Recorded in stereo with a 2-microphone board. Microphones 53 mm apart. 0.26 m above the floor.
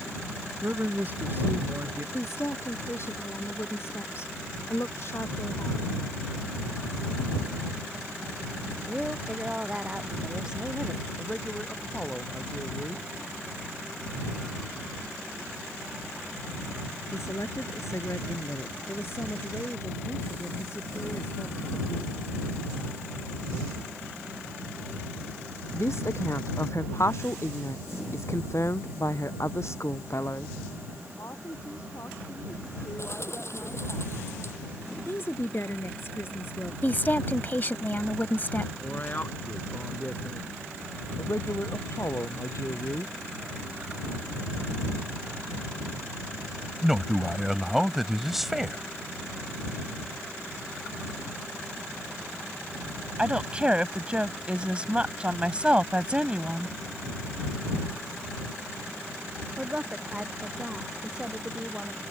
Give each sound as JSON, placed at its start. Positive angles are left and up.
{"t": 0.6, "sound": "a man speaking", "side_deg": -40}
{"t": 2.1, "sound": "a woman speaking", "side_deg": 55}
{"t": 8.9, "sound": "a woman speaking", "side_deg": -15}
{"t": 11.2, "sound": "a man speaking", "side_deg": 20}
{"t": 17.1, "sound": "a woman speaking", "side_deg": 65}
{"t": 18.9, "sound": "a woman speaking", "side_deg": 50}
{"t": 25.7, "sound": "a woman speaking", "side_deg": 60}
{"t": 31.2, "sound": "a woman speaking", "side_deg": 70}
{"t": 33.0, "sound": "a bird", "side_deg": 55}
{"t": 35.1, "sound": "a woman speaking", "side_deg": 50}
{"t": 36.8, "sound": "a woman speaking", "side_deg": 35}
{"t": 38.8, "sound": "a woman speaking", "side_deg": 35}
{"t": 41.2, "sound": "a man speaking", "side_deg": 70}
{"t": 46.8, "sound": "a man speaking", "side_deg": -5}
{"t": 53.2, "sound": "a woman speaking", "side_deg": -20}
{"t": 59.6, "sound": "a woman speaking", "side_deg": -15}